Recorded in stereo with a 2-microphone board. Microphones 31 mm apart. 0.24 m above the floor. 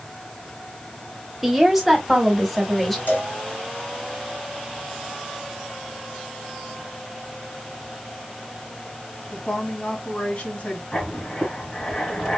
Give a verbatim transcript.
The years that followed this separation the farming operations had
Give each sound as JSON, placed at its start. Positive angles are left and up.
{"t": 1.4, "sound": "a woman speaking", "side_deg": -5, "distance_m": 1.5}
{"t": 3.1, "sound": "a cowbell", "side_deg": 70, "distance_m": 2.5}
{"t": 9.3, "sound": "a woman speaking", "side_deg": 45, "distance_m": 2.0}
{"t": 10.9, "sound": "writing", "side_deg": 30, "distance_m": 2.5}